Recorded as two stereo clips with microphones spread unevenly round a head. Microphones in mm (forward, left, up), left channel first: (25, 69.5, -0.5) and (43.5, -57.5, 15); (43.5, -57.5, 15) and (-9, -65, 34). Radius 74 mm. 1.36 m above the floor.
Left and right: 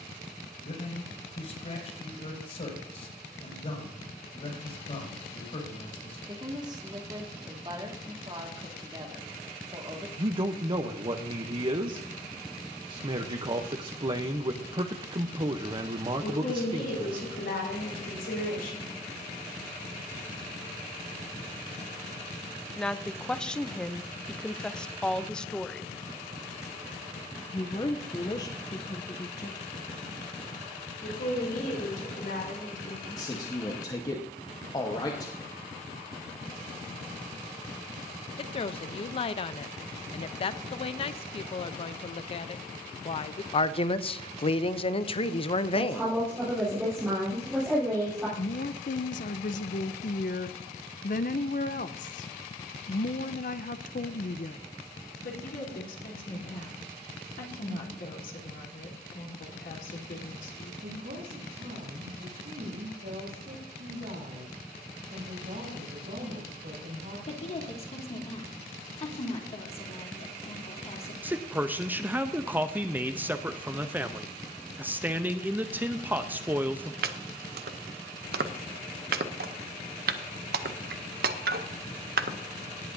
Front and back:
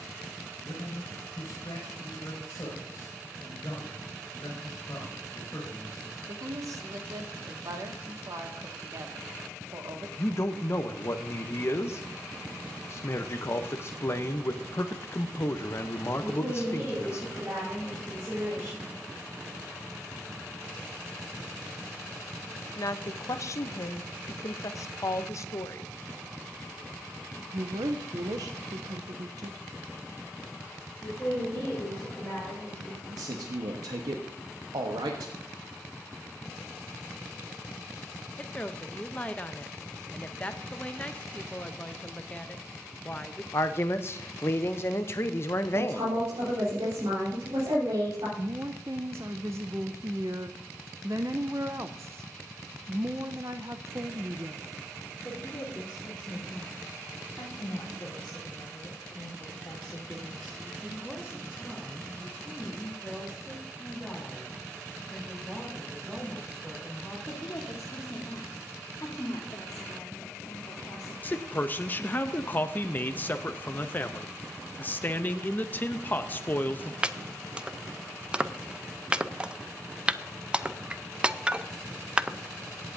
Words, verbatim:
Women who scratched into their cervix and dumped lemons, gum, and fertilizers. Within this liquid, the butter and flour put together. Pour over. You don't know what meat he is. Smerdyakov explained with perfect composure and remarkable distinctness. And as they questioned him, he confessed all the story. You weren't finished, he continued. Since you won't take it, all right. It throws a new light on it. And if that's the way nice people are going to look at it, why? Arguments, pleadings, and entreaties were in vain. The tumult of Elizabeth's mind was allayed by... More things are visible here than anywhere else. More than I have told you yet. But here this takes me back. I cannot go as a mother and the past of goodness. It was a time the queen fell sick and died, and her daughter was almost broken hearted. But here this takes me back. I cannot go as a mother and the past of... Sick persons should have their coffee made separate from the family, standing in the tin pot spoiled for...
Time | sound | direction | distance
0.6 | a man speaking | 60° left | 5 m
6.3 | a woman speaking | 145° right | 1.8 m
10.2 | a man speaking | 25° right | 0.7 m
16.2 | a woman speaking | 115° left | 4.5 m
22.8 | a woman speaking | 15° left | 0.7 m
27.5 | a woman speaking | 170° left | 0.5 m
31.0 | a woman speaking | 85° left | 4 m
33.1 | a man speaking | 160° left | 1.0 m
38.4 | a woman speaking | 65° left | 0.6 m
43.5 | a man speaking | 55° left | 0.6 m
45.7 | a woman speaking | 165° right | 3.5 m
48.4 | a woman speaking | 140° left | 0.5 m
55.2 | a woman speaking | 85° left | 3.5 m
60.8 | a woman speaking | 95° right | 3.5 m
67.3 | a woman speaking | 60° left | 3 m
71.2 | a man speaking | straight ahead | 0.6 m
77.0 | chopping | 95° right | 0.7 m